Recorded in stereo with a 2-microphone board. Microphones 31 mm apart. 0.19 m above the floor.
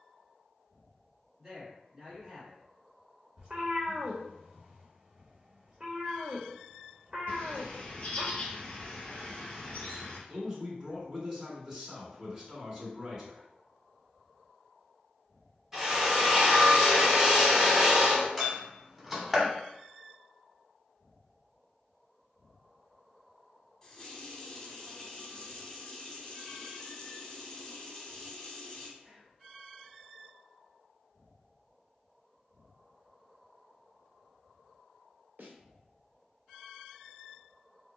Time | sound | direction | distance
1.4 | a man speaking | 20° right (ahead or behind) | 1.6 m
3.4 | a cat meowing | 30° right (ahead or behind) | 1.1 m
7.3 | a bird | 40° left (ahead or behind) | 1.1 m
10.3 | a man speaking | 25° right (ahead or behind) | 1.8 m
15.7 | a drill | 10° right (ahead or behind) | 1.5 m
18.4 | a door slam | 5° right (ahead or behind) | 0.9 m
23.8 | a running tap | 20° left (ahead or behind) | 0.8 m
29.0 | whispering | 5° left (ahead or behind) | 1.1 m
35.4 | a snare drum | 75° right (ahead or behind) | 1.1 m